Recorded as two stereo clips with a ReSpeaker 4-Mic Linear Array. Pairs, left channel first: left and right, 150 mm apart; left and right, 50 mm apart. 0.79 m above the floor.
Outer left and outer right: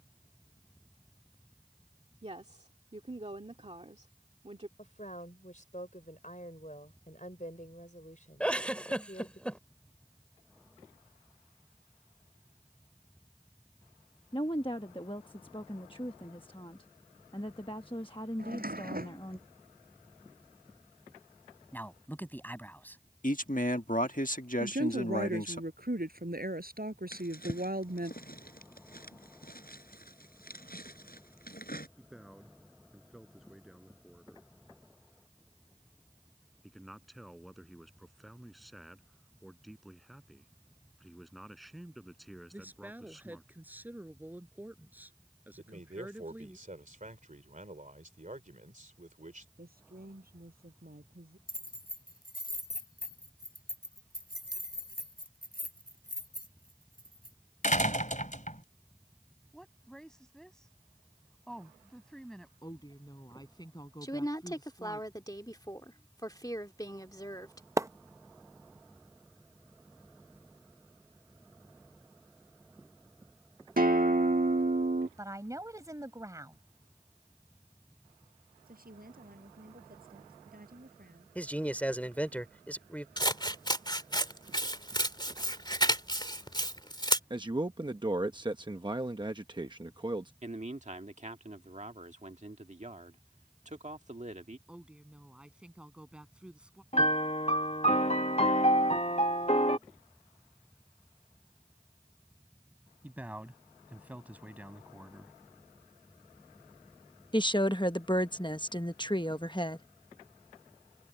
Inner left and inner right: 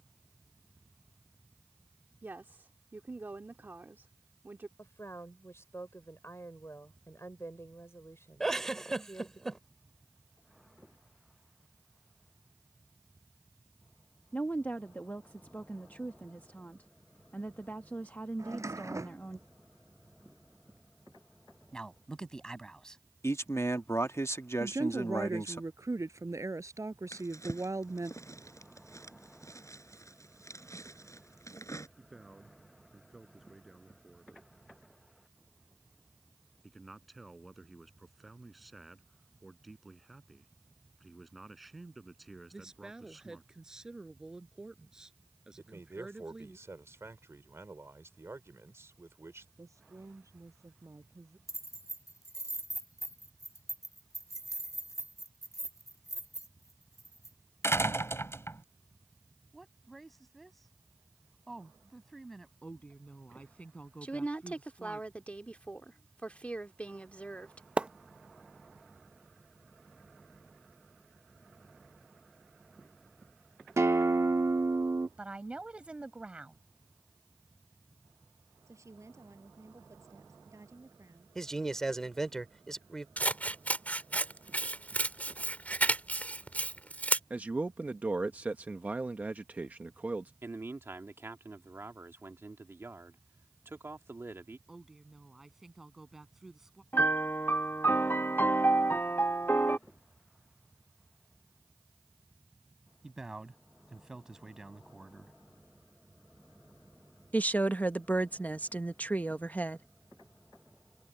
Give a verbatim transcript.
Yes, you can go in the cars. Winter. A frown which spoke of an iron will, an unbending resolution. No one doubted that Wilkes had spoken the truth in his taunt, and that the bachelors had indeed stolen their own. Now, look at the eyebrows. Each man brought his suggestions in writing. Were recruited from the aristocracy of the wild men. He bowed and felt his way down the corridor. He could not tell whether he was profoundly sad or deeply happy. He was not ashamed of the tears this that brought the smart. This battle had considerable importance, as it, it may therefore be satisfactory to analyze the arguments with which the strangeness of my position. What race is this? Oh, the three-minute. Oh dear, no. I think I'll go. She would not take a flower the day before, for fear of being observed. But I know it is in the ground. So she went on with nimble footsteps, dodging the crowd. His genius as an inventor is re- As you open the door, it sets in violent agitation a coiled... In the meantime, the captain of the robbers went into the yard, took off the lid of each... Oh dear, no, I think I'll go back through the squad... He bowed and felt his way down the corridor. He showed her the bird's nest in the tree overhead.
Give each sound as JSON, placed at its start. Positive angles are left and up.
{"t": 2.2, "sound": "a woman speaking", "side_deg": -45}
{"t": 4.8, "sound": "a woman speaking", "side_deg": 60}
{"t": 8.4, "sound": "a giggle", "side_deg": 10}
{"t": 14.3, "sound": "a woman speaking", "side_deg": 35}
{"t": 18.4, "sound": "a drawer", "side_deg": -80}
{"t": 21.7, "sound": "a man speaking", "side_deg": 15}
{"t": 23.2, "sound": "a man speaking", "side_deg": 65}
{"t": 24.6, "sound": "a woman speaking", "side_deg": -85}
{"t": 27.1, "sound": "a drawer", "side_deg": 90}
{"t": 32.0, "sound": "a man speaking", "side_deg": -5}
{"t": 36.6, "sound": "a man speaking", "side_deg": 0}
{"t": 42.5, "sound": "a woman speaking", "side_deg": -10}
{"t": 45.6, "sound": "a man speaking", "side_deg": -60}
{"t": 49.6, "sound": "a woman speaking", "side_deg": -85}
{"t": 51.5, "sound": "keys jangling", "side_deg": 80}
{"t": 57.6, "sound": "a door slam", "side_deg": 55}
{"t": 59.5, "sound": "a woman speaking", "side_deg": 5}
{"t": 62.6, "sound": "a woman speaking", "side_deg": 25}
{"t": 64.0, "sound": "a woman speaking", "side_deg": 25}
{"t": 67.8, "sound": "a splash", "side_deg": -20}
{"t": 73.8, "sound": "a guitar", "side_deg": -75}
{"t": 75.2, "sound": "a woman speaking", "side_deg": -20}
{"t": 78.7, "sound": "a woman speaking", "side_deg": -80}
{"t": 81.3, "sound": "a man speaking", "side_deg": 10}
{"t": 83.2, "sound": "scissors", "side_deg": 30}
{"t": 87.3, "sound": "a man speaking", "side_deg": -30}
{"t": 90.4, "sound": "a man speaking", "side_deg": -50}
{"t": 94.7, "sound": "a woman speaking", "side_deg": -5}
{"t": 96.9, "sound": "a piano", "side_deg": 45}
{"t": 103.0, "sound": "a man speaking", "side_deg": -10}
{"t": 107.3, "sound": "a woman speaking", "side_deg": 30}